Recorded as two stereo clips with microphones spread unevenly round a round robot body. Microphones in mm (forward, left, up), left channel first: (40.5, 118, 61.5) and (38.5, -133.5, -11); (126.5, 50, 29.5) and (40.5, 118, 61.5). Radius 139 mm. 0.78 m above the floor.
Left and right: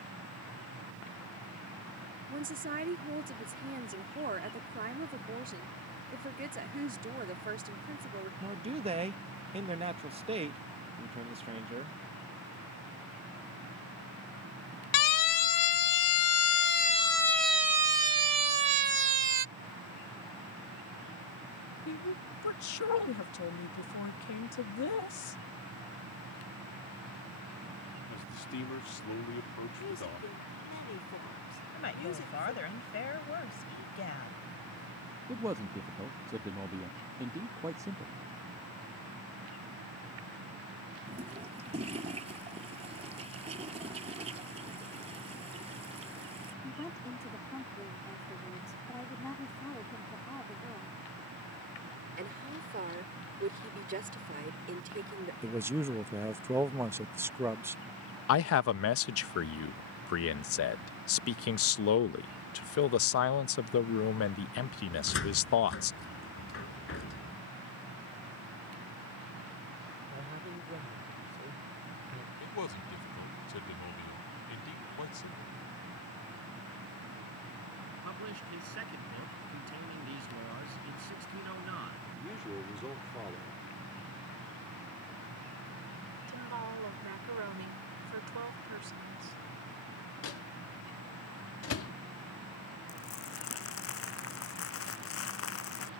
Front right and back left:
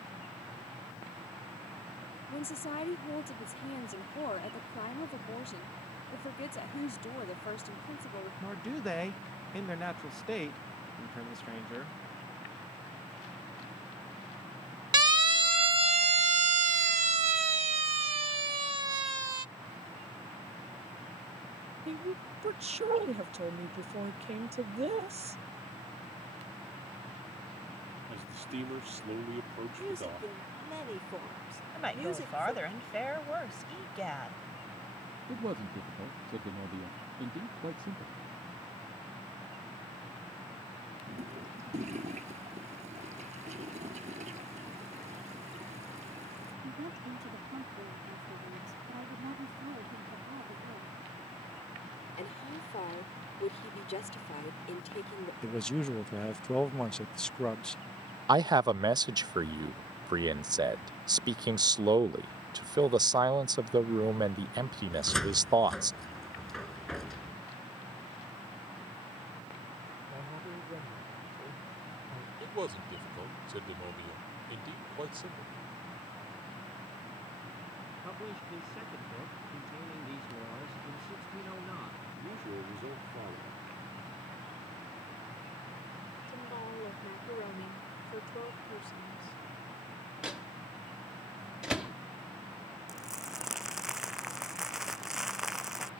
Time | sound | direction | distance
2.3 | a woman speaking | 45° right | ?
8.4 | a man speaking | 100° right | ?
14.9 | a siren | 85° left | ?
21.9 | a woman speaking | 115° left | ?
28.1 | a man speaking | 115° left | ?
29.8 | a woman speaking | 70° left | ?
31.7 | a woman speaking | 50° left | ?
35.3 | a man speaking | 155° right | ?
41.1 | a toilet flushing | 160° right | ?
46.6 | a woman speaking | 175° left | ?
52.2 | a woman speaking | 40° right | ?
55.4 | a man speaking | 70° right | ?
58.3 | a man speaking | 85° left | ?
64.9 | a cupboard door | 50° left | ?
70.1 | a man speaking | 150° right | ?
72.4 | a man speaking | 95° left | ?
78.0 | a man speaking | 130° right | ?
82.2 | a man speaking | 170° right | ?
86.3 | a woman speaking | 80° right | ?
90.2 | a microwave | 55° left | ?
92.9 | crumpling | 55° left | ?